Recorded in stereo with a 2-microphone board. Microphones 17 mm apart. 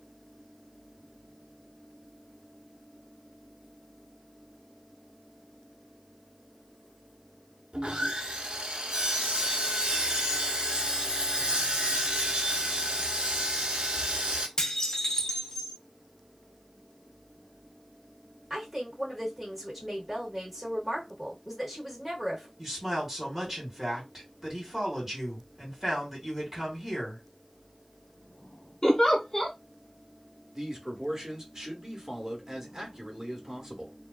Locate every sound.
7.7 s sawing: 65° right (ahead or behind), 0.7 m
14.6 s dishes clattering: 35° left (ahead or behind), 0.6 m
18.5 s a woman speaking: 5° right (ahead or behind), 1.2 m
22.6 s a man speaking: 20° right (ahead or behind), 1.7 m
28.8 s a giggle: 30° left (ahead or behind), 1.7 m
30.6 s a man speaking: 35° right (ahead or behind), 1.0 m